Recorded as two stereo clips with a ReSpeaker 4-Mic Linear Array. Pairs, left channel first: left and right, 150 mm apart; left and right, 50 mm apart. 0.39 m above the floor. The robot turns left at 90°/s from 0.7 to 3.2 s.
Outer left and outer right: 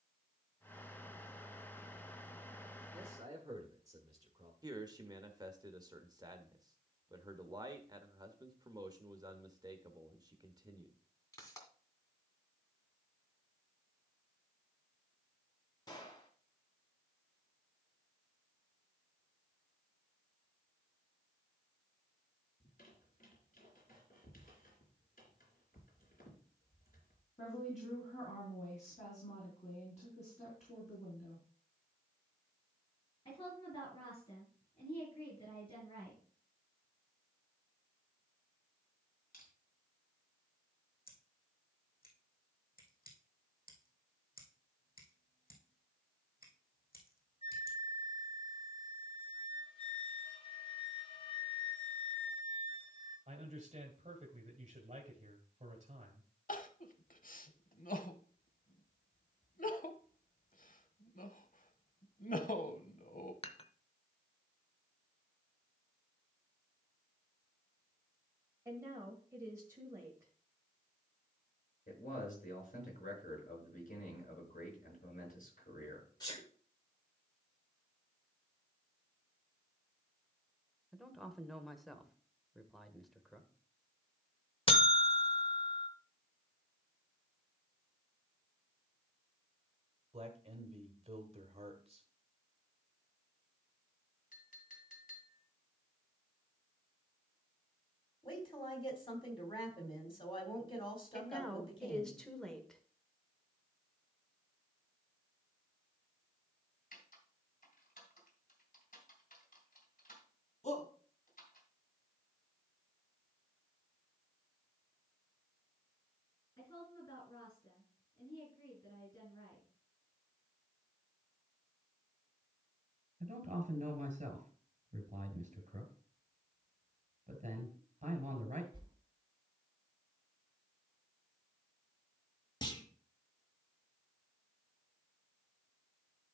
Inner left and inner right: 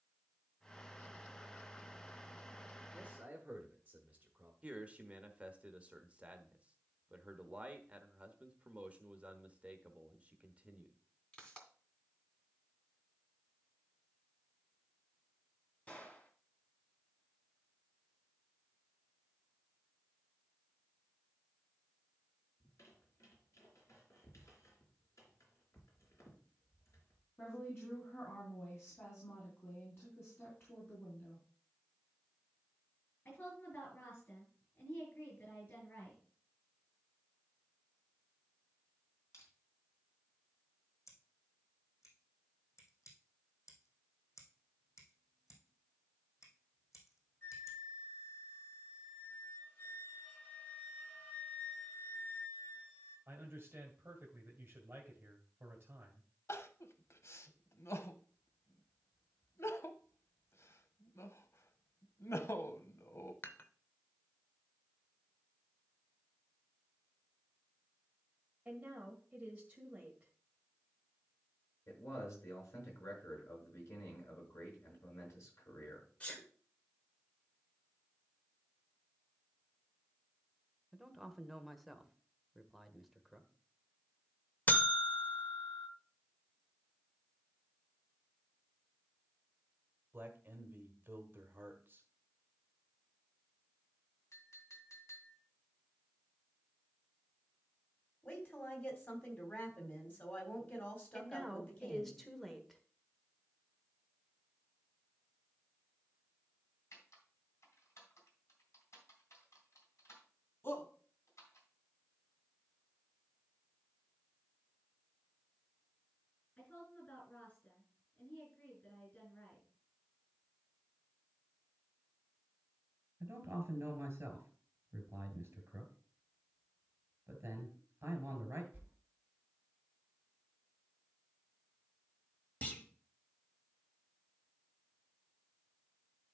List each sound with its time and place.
2.9 s a man speaking: 25° right (ahead or behind), 1.5 m
4.6 s a man speaking: 25° right (ahead or behind), 1.1 m
11.3 s a pop: 20° left (ahead or behind), 2.5 m
15.9 s a gunshot: 25° left (ahead or behind), 2 m
22.6 s a squeak: 70° left (ahead or behind), 3.5 m
27.4 s a woman speaking: 50° left (ahead or behind), 3.5 m
33.2 s a woman speaking: 35° left (ahead or behind), 5.5 m
39.3 s crushing: 65° left (ahead or behind), 3.5 m
41.1 s scissors: 85° left, 3 m
47.4 s a flute: 40° left (ahead or behind), 1.8 m
53.3 s a man speaking: 50° right (ahead or behind), 1.7 m
56.5 s crying: 65° left (ahead or behind), 0.8 m
63.4 s dishes clattering: 40° left (ahead or behind), 0.8 m
68.7 s a woman speaking: 20° right (ahead or behind), 1.6 m
71.9 s a man speaking: 60° left (ahead or behind), 5 m
76.2 s a sneeze: 25° left (ahead or behind), 1.2 m
80.9 s a man speaking: centre (ahead or behind), 1.0 m
84.7 s a buzzer: 40° left (ahead or behind), 0.9 m
90.1 s a man speaking: 45° right (ahead or behind), 1.7 m
94.3 s a clink: 70° left (ahead or behind), 2.5 m
98.2 s a woman speaking: 35° left (ahead or behind), 3 m
101.1 s a woman speaking: 5° left (ahead or behind), 1.4 m
106.9 s typing on a keyboard: 70° left (ahead or behind), 3 m
110.6 s a shout: 50° left (ahead or behind), 2 m
116.6 s a woman speaking: 30° left (ahead or behind), 5 m
123.2 s a man speaking: 55° right (ahead or behind), 3 m
128.7 s a whoosh: 30° right (ahead or behind), 2 m
132.6 s a clunk: 30° left (ahead or behind), 1.2 m